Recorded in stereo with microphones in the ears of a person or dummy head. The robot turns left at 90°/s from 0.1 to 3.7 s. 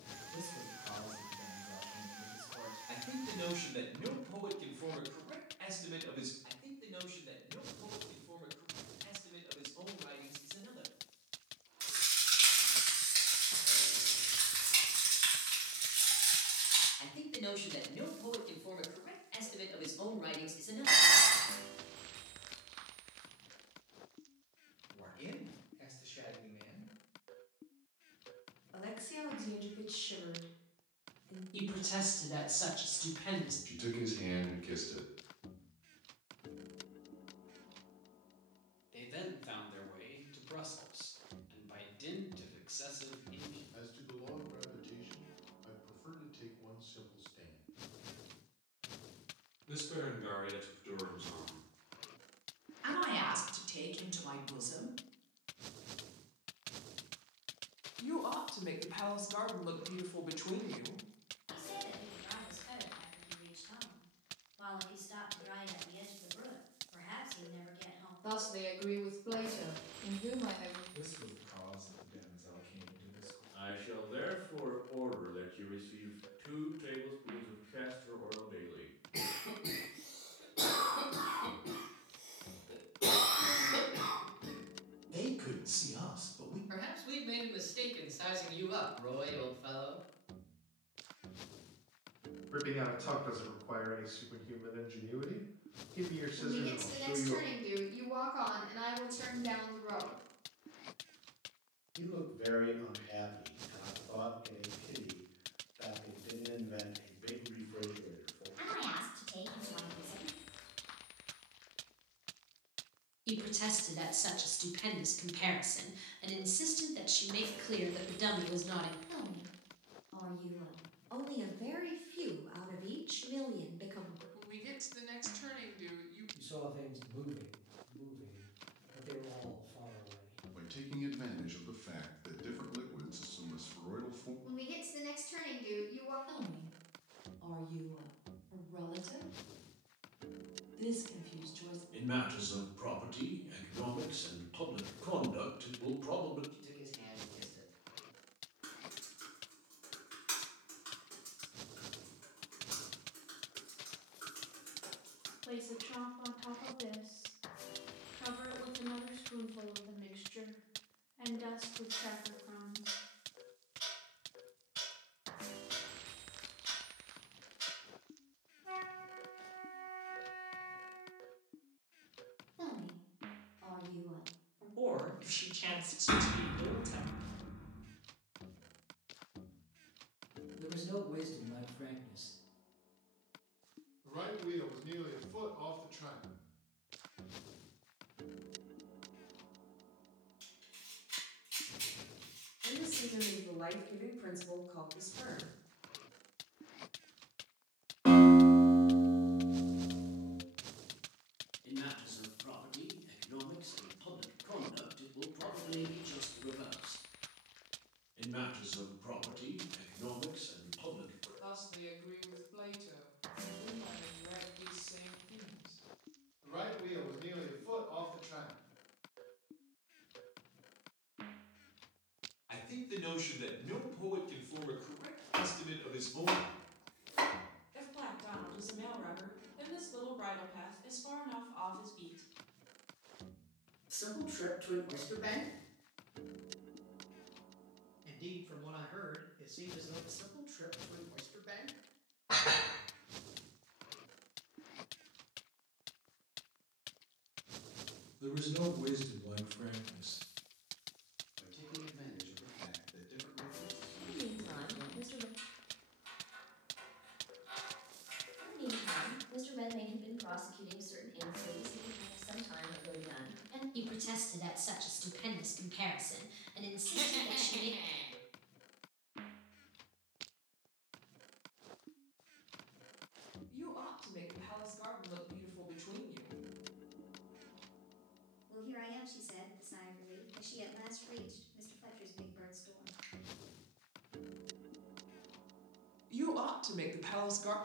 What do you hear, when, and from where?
0.3 s a man speaking: 115° left, 1.6 m; by 2.9 s 115° right, 1.6 m
2.9 s a man speaking: 20° right, 0.7 m; by 6.3 s 95° right, 0.7 m
6.4 s a man speaking: 10° right (ahead or behind), 1.3 m
11.8 s a crack: 45° right (ahead or behind), 1.0 m
17.0 s a man speaking: 60° left (ahead or behind), 0.9 m
20.9 s dishes clattering: 40° right (ahead or behind), 0.8 m
24.9 s a man speaking: 55° left (ahead or behind), 0.8 m
28.7 s a woman speaking: 70° left (ahead or behind), 0.9 m
31.5 s a woman speaking: 20° left (ahead or behind), 1.3 m
33.6 s a man speaking: 55° right (ahead or behind), 1.0 m
38.9 s a man speaking: 40° left (ahead or behind), 0.7 m
43.7 s a man speaking: 25° left (ahead or behind), 1.0 m
49.7 s a man speaking: 35° left (ahead or behind), 1.2 m
52.8 s a woman speaking: 60° right (ahead or behind), 0.9 m
58.0 s a woman speaking: 70° left (ahead or behind), 0.5 m
61.5 s a woman speaking: 60° left (ahead or behind), 1.3 m
68.2 s a woman speaking: 20° left (ahead or behind), 1.1 m
70.9 s a man speaking: 10° left (ahead or behind), 1.6 m
73.5 s a man speaking: 30° left (ahead or behind), 1.5 m
79.1 s a cough: 45° left (ahead or behind), 1.3 m
85.1 s a man speaking: 25° right (ahead or behind), 1.3 m
86.7 s a man speaking: 80° right, 1.1 m
92.5 s a man speaking: 25° left (ahead or behind), 1.6 m
96.4 s a woman speaking: 30° right (ahead or behind), 0.6 m
102.0 s a man speaking: 35° left (ahead or behind), 1.2 m
108.6 s a woman speaking: centre (ahead or behind), 1.8 m
113.3 s a woman speaking: 55° right (ahead or behind), 0.7 m
119.1 s a woman speaking: 75° left (ahead or behind), 0.7 m
121.1 s a woman speaking: 10° right (ahead or behind), 0.7 m
124.3 s a woman speaking: 65° right (ahead or behind), 0.7 m
126.3 s a man speaking: 5° right (ahead or behind), 1.8 m
130.5 s a man speaking: 5° right (ahead or behind), 0.6 m
134.4 s a woman speaking: 50° left (ahead or behind), 0.6 m
136.3 s a woman speaking: 70° right (ahead or behind), 1.2 m
141.9 s a man speaking: 10° right (ahead or behind), 1.3 m
146.5 s a man speaking: 65° left (ahead or behind), 1.4 m
148.6 s typing on a keyboard: 10° left (ahead or behind), 1.5 m
155.4 s a woman speaking: 5° left (ahead or behind), 1.2 m
161.9 s ticking: 15° right (ahead or behind), 1.5 m
168.6 s a flute: 35° left (ahead or behind), 1.5 m
172.6 s a woman speaking: 10° right (ahead or behind), 1.1 m
174.8 s a woman speaking: 75° right (ahead or behind), 1.0 m
176.1 s an explosion: 70° left (ahead or behind), 0.7 m
180.6 s a man speaking: 55° left (ahead or behind), 1.8 m
184.0 s a man speaking: 60° right (ahead or behind), 1.1 m
190.4 s a camera shutter: 25° left (ahead or behind), 1.8 m
192.6 s a woman speaking: 50° left (ahead or behind), 1.1 m
198.1 s a guitar: 10° left (ahead or behind), 0.9 m
201.6 s a man speaking: 60° left (ahead or behind), 0.7 m
208.2 s a man speaking: 20° left (ahead or behind), 1.6 m
211.4 s a woman speaking: 85° left, 0.6 m
216.4 s a man speaking: 10° right (ahead or behind), 1.5 m
222.5 s a man speaking: 80° left, 1.0 m
225.3 s chopping: 10° right (ahead or behind), 1.6 m
227.7 s a woman speaking: 25° left (ahead or behind), 1.3 m
233.9 s a man speaking: 60° left (ahead or behind), 1.6 m
238.0 s a man speaking: 25° right (ahead or behind), 0.7 m
240.1 s a man speaking: 55° right (ahead or behind), 0.8 m
242.3 s dishes clattering: 25° left (ahead or behind), 1.1 m
248.2 s a man speaking: 65° right (ahead or behind), 0.7 m
251.4 s a man speaking: 30° left (ahead or behind), 0.7 m
254.0 s a woman speaking: 10° left (ahead or behind), 0.6 m
255.4 s scissors: 60° right (ahead or behind), 1.2 m
258.4 s a woman speaking: 5° right (ahead or behind), 1.7 m
263.7 s a woman speaking: 30° right (ahead or behind), 0.9 m
266.9 s laughter: 80° right, 0.5 m
273.5 s a woman speaking: 45° left (ahead or behind), 0.6 m
278.5 s a woman speaking: 50° left (ahead or behind), 0.8 m
283.0 s a finger snap: 75° right (ahead or behind), 0.6 m
286.1 s a woman speaking: 45° right (ahead or behind), 0.6 m